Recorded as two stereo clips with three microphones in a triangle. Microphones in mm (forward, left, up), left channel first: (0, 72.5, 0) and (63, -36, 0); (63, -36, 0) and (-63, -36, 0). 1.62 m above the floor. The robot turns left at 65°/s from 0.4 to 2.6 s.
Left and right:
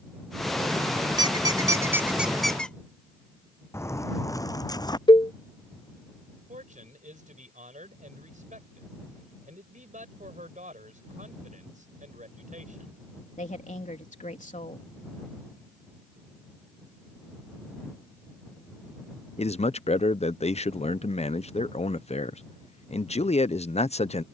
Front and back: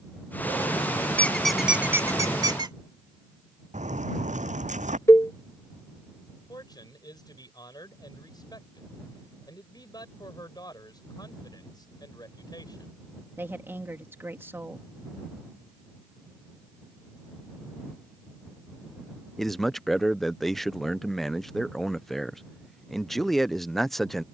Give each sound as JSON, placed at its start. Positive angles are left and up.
{"t": 1.2, "sound": "a squeak", "azimuth_deg": -70}
{"t": 3.7, "sound": "footsteps", "azimuth_deg": -170}
{"t": 5.1, "sound": "a cowbell", "azimuth_deg": 70}
{"t": 6.5, "sound": "a man speaking", "azimuth_deg": -60}
{"t": 13.4, "sound": "a woman speaking", "azimuth_deg": 105}
{"t": 19.4, "sound": "a man speaking", "azimuth_deg": 85}